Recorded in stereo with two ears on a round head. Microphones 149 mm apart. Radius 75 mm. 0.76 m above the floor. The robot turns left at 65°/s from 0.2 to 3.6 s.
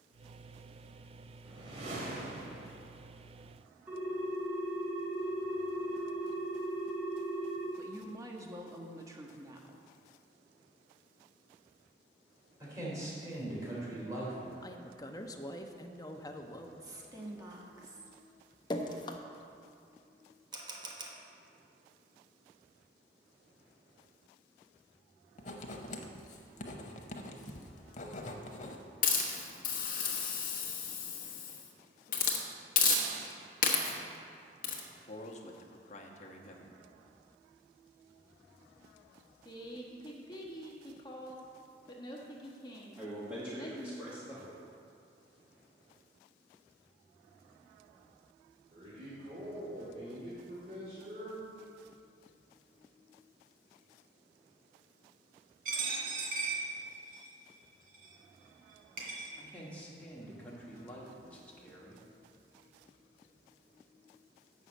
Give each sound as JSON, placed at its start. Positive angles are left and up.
{"t": 1.4, "sound": "a whoosh", "azimuth_deg": -15, "distance_m": 1.6}
{"t": 3.9, "sound": "a ringtone", "side_deg": -10, "distance_m": 1.8}
{"t": 7.8, "sound": "a woman speaking", "side_deg": -20, "distance_m": 0.9}
{"t": 12.6, "sound": "a man speaking", "side_deg": -20, "distance_m": 3.0}
{"t": 14.6, "sound": "a woman speaking", "side_deg": 20, "distance_m": 0.6}
{"t": 16.8, "sound": "a woman speaking", "side_deg": -20, "distance_m": 1.3}
{"t": 18.7, "sound": "dripping", "side_deg": 25, "distance_m": 0.6}
{"t": 20.5, "sound": "a camera shutter", "side_deg": -25, "distance_m": 1.1}
{"t": 25.4, "sound": "writing", "side_deg": 45, "distance_m": 0.8}
{"t": 29.0, "sound": "a hiss", "side_deg": 55, "distance_m": 1.1}
{"t": 35.1, "sound": "a man speaking", "side_deg": 45, "distance_m": 1.0}
{"t": 39.5, "sound": "a woman speaking", "side_deg": 25, "distance_m": 1.1}
{"t": 43.0, "sound": "a man speaking", "side_deg": -10, "distance_m": 1.3}
{"t": 48.7, "sound": "a man speaking", "side_deg": -40, "distance_m": 2.5}
{"t": 55.6, "sound": "a dropped coin", "side_deg": -60, "distance_m": 2.5}
{"t": 59.4, "sound": "a man speaking", "side_deg": 10, "distance_m": 1.6}